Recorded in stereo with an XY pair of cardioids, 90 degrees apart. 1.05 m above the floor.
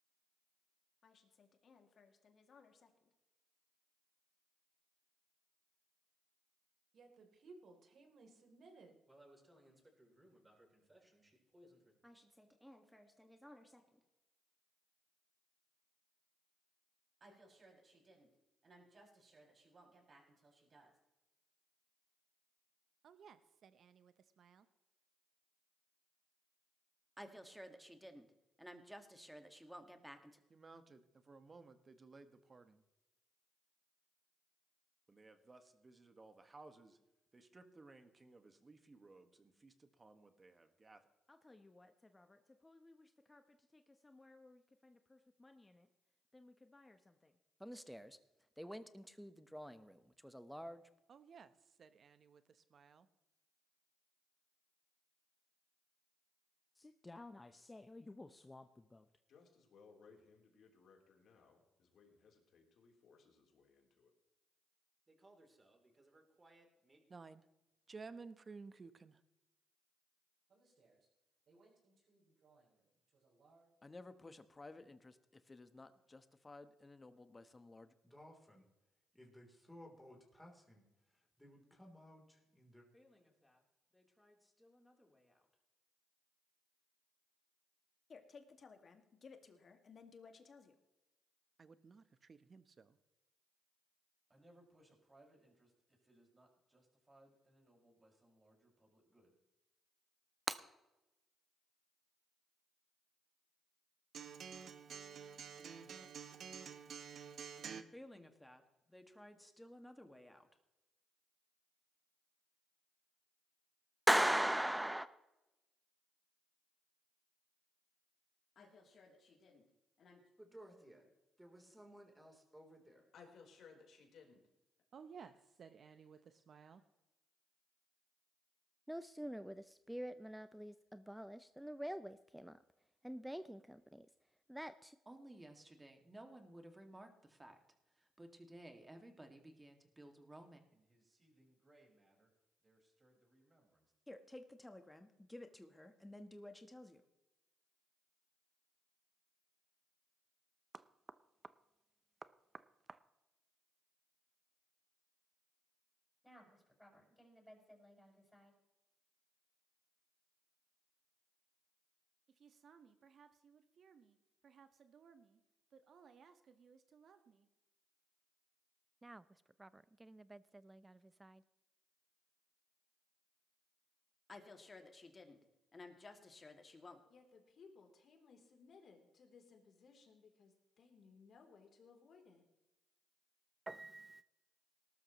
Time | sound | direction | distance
1.0 | a woman speaking | 55° left | 2.5 m
6.9 | a woman speaking | 60° right | 3.5 m
9.1 | a man speaking | 20° right | 8 m
12.0 | a woman speaking | straight ahead | 1.8 m
17.2 | a woman speaking | 40° right | 6.5 m
23.0 | a woman speaking | 65° right | 0.8 m
27.2 | a woman speaking | 5° right | 1.8 m
30.5 | a man speaking | 35° right | 1.3 m
35.1 | a man speaking | 30° right | 1.6 m
41.3 | a woman speaking | 15° left | 1.0 m
47.6 | a man speaking | straight ahead | 1.0 m
51.1 | a woman speaking | 55° right | 1.0 m
56.8 | a woman speaking | 20° left | 0.8 m
59.3 | a man speaking | 65° left | 3.5 m
65.1 | a man speaking | 25° right | 3.5 m
67.1 | a woman speaking | 35° right | 0.9 m
70.5 | a man speaking | 60° right | 6 m
73.8 | a man speaking | 20° left | 1.1 m
78.0 | a man speaking | 5° left | 3.5 m
82.9 | a woman speaking | 10° left | 3.5 m
88.1 | a woman speaking | 45° left | 2.0 m
91.6 | a man speaking | 40° right | 0.9 m
94.3 | a man speaking | 25° right | 6 m
100.5 | breaking glass | 25° right | 0.7 m
104.1 | a guitar | 60° right | 1.0 m
107.9 | a woman speaking | 5° left | 1.9 m
114.1 | a clap | 10° right | 0.7 m
118.5 | a woman speaking | 60° left | 3 m
120.4 | a woman speaking | 10° right | 3.5 m
123.1 | a woman speaking | 65° left | 4 m
124.9 | a woman speaking | 55° right | 0.8 m
128.9 | a woman speaking | 5° right | 0.5 m
135.1 | a woman speaking | 20° right | 2 m
140.7 | a man speaking | 25° right | 5.5 m
144.1 | a woman speaking | 10° left | 1.2 m
150.7 | knocking | 35° right | 0.6 m
156.2 | a woman speaking | 5° left | 6.5 m
162.3 | a woman speaking | 60° right | 1.5 m
169.0 | a woman speaking | 20° right | 0.6 m
174.3 | a woman speaking | 30° left | 2.5 m
177.1 | a woman speaking | 55° left | 3.5 m
183.7 | a piano | 20° right | 0.6 m